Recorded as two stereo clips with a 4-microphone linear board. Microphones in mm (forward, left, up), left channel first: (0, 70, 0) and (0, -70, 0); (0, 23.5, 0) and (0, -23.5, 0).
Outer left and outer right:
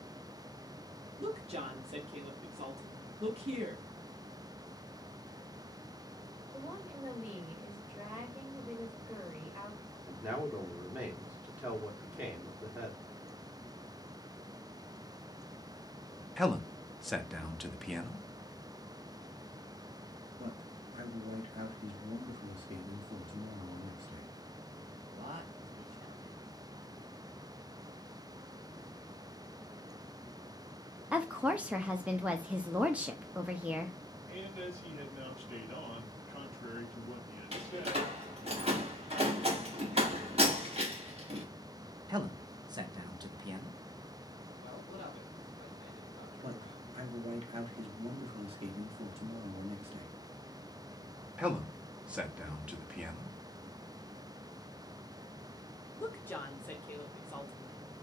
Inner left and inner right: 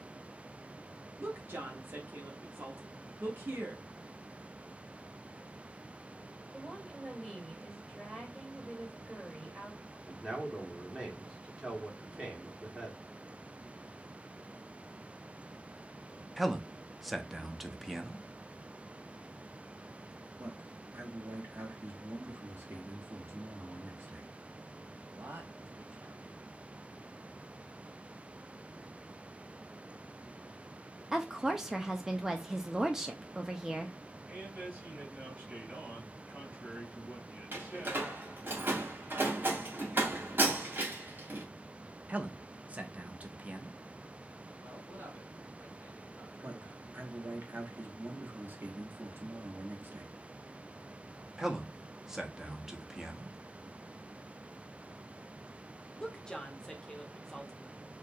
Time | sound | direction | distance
1.2 | a woman speaking | 45° right (ahead or behind) | 1.0 m
6.5 | a woman speaking | 15° right (ahead or behind) | 2.5 m
10.1 | a man speaking | 15° right (ahead or behind) | 1.6 m
16.4 | a man speaking | centre (ahead or behind) | 0.6 m
20.4 | a man speaking | 40° right (ahead or behind) | 1.3 m
25.1 | a man speaking | 45° right (ahead or behind) | 0.8 m
31.1 | a woman speaking | 10° right (ahead or behind) | 0.5 m
34.2 | a man speaking | 25° right (ahead or behind) | 2.5 m
37.5 | a door slam | 45° right (ahead or behind) | 1.0 m
42.1 | a man speaking | 30° right (ahead or behind) | 0.8 m
44.6 | a man speaking | 35° right (ahead or behind) | 2 m
46.4 | a man speaking | 45° right (ahead or behind) | 1.2 m
51.4 | a man speaking | 10° right (ahead or behind) | 1.0 m
56.0 | a woman speaking | 15° left (ahead or behind) | 0.9 m